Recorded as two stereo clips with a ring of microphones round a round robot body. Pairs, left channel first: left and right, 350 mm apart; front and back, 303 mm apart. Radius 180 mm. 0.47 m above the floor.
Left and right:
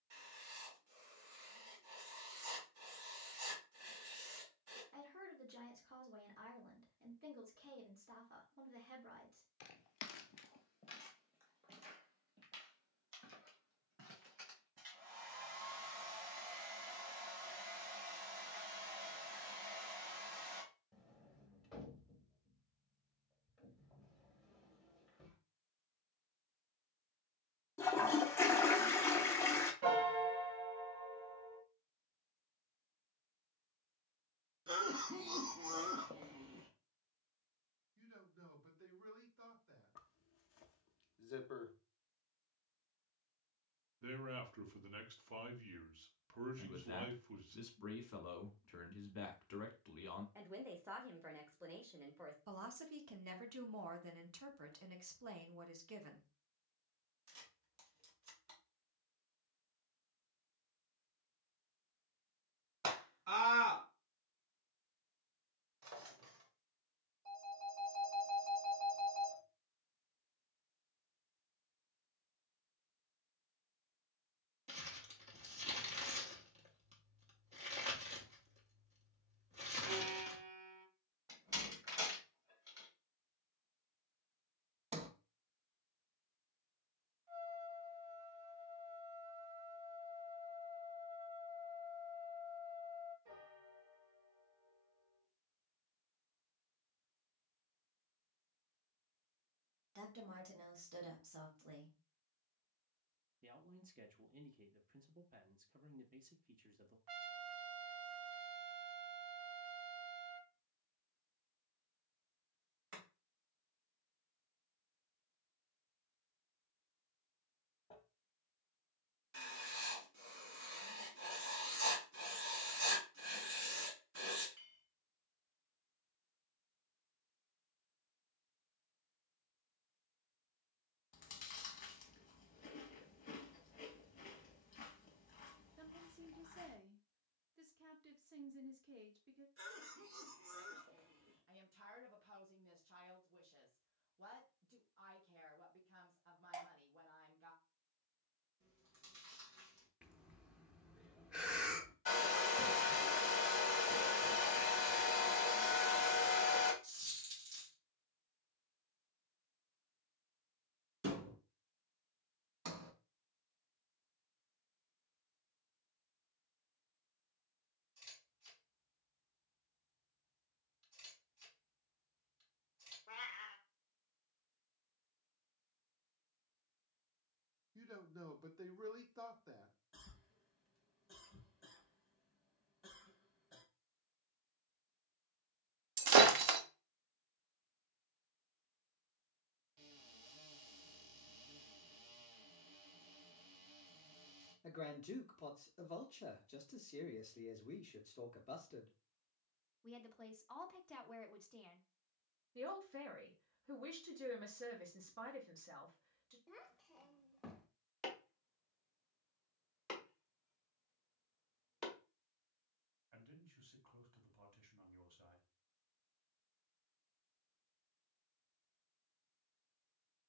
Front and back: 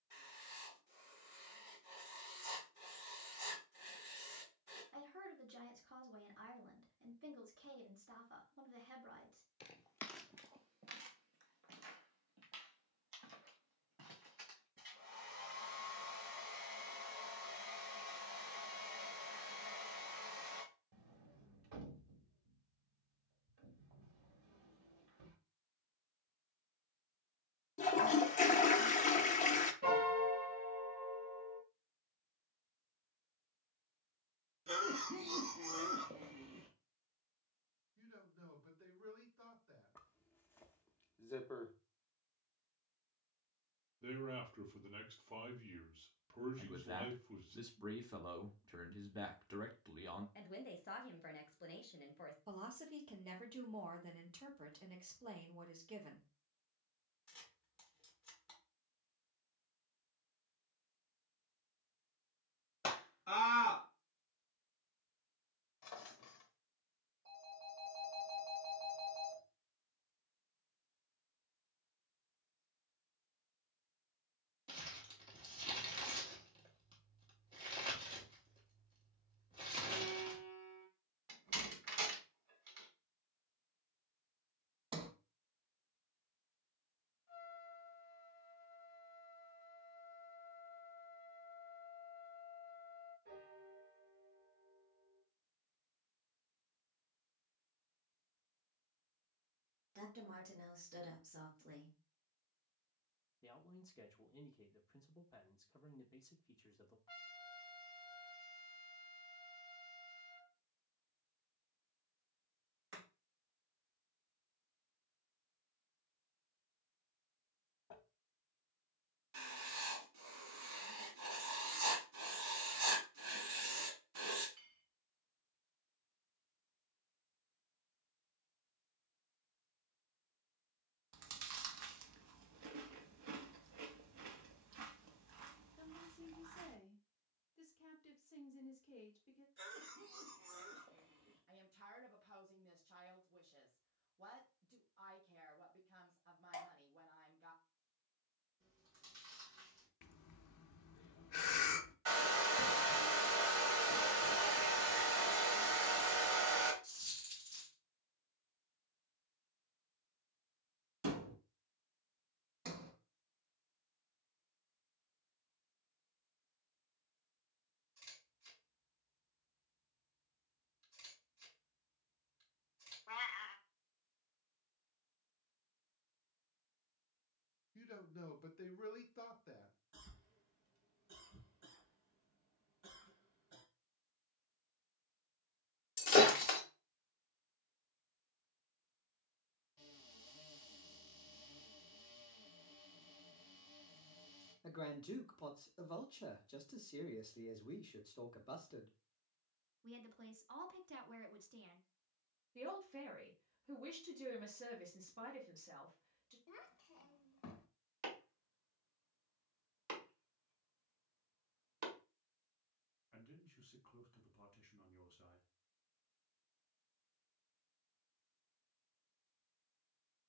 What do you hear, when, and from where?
0.1 s writing: 100° right, 2 m
4.9 s a woman speaking: 145° right, 1.7 m
9.6 s footsteps: 70° left, 0.8 m; by 14.7 s 140° right, 2 m
14.8 s a hair dryer: 115° right, 1.6 m
20.9 s a sliding door: straight behind, 1.1 m
27.8 s a toilet flushing: 15° left, 0.5 m
29.8 s a piano: 115° right, 1.6 m
34.7 s a cough: 145° right, 0.8 m
38.0 s a man speaking: 140° right, 2.5 m
40.0 s a zipper: 80° left, 0.6 m
44.0 s a man speaking: 110° right, 0.9 m
46.6 s a man speaking: 110° left, 1.1 m
50.4 s a woman speaking: 10° right, 0.9 m
52.5 s a woman speaking: 110° right, 0.9 m
57.3 s a camera shutter: 85° right, 1.6 m
62.8 s a scream: 60° right, 2.5 m
65.8 s a drawer: 40° right, 0.8 m
67.2 s a phone ringing: 130° right, 1.3 m
74.7 s crumpling: 130° right, 1.2 m
79.8 s a violin: 100° right, 0.9 m
81.3 s a door slam: 170° right, 1.6 m
84.9 s a sliding door: 135° right, 0.5 m
87.3 s a trumpet: 55° right, 1.0 m
93.2 s a piano: 120° right, 2.5 m
100.0 s a woman speaking: 120° right, 1.4 m
103.4 s a man speaking: 65° right, 0.7 m
107.1 s a trumpet: 75° right, 0.6 m
112.9 s chopping: 130° right, 2.5 m
117.9 s crumpling: 15° left, 0.8 m
119.3 s writing: 150° right, 1.6 m
124.6 s a clink: 140° right, 1.7 m
131.1 s chewing: 155° left, 0.5 m
135.8 s a woman speaking: 55° right, 0.9 m
139.6 s a cough: 135° right, 1.6 m
141.5 s a woman speaking: 135° right, 1.1 m
146.5 s dripping: 40° right, 1.5 m
148.6 s chewing: 130° right, 2 m
150.0 s breathing: 5° right, 0.5 m
152.1 s a hair dryer: 160° left, 1.2 m
156.8 s a dropped coin: 110° right, 1.8 m
161.0 s a thud: 150° right, 1.7 m
162.7 s a sliding door: 125° right, 0.7 m
168.0 s a camera shutter: 135° right, 3 m
173.1 s a cat meowing: 20° left, 0.6 m
177.8 s a man speaking: 20° right, 0.7 m
179.9 s a cough: straight behind, 2 m
186.0 s breaking glass: 65° right, 0.7 m
189.8 s a cupboard door: 80° right, 2 m
194.6 s a man speaking: 55° left, 0.8 m
199.8 s a woman speaking: 175° left, 0.8 m
202.6 s a man speaking: 125° right, 1.4 m
206.5 s a child speaking: straight ahead, 0.7 m
208.0 s chopping: straight behind, 1.5 m
213.1 s a man speaking: 60° right, 1.8 m